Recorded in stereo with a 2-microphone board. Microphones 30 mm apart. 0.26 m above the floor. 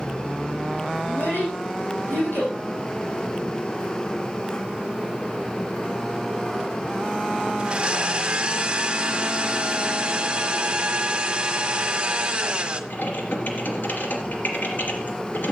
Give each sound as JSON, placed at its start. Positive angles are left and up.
{"t": 1.1, "sound": "a child speaking", "side_deg": 80, "distance_m": 7.5}
{"t": 7.6, "sound": "a blender", "side_deg": -30, "distance_m": 1.6}
{"t": 12.9, "sound": "typing on a keyboard", "side_deg": 75, "distance_m": 3.0}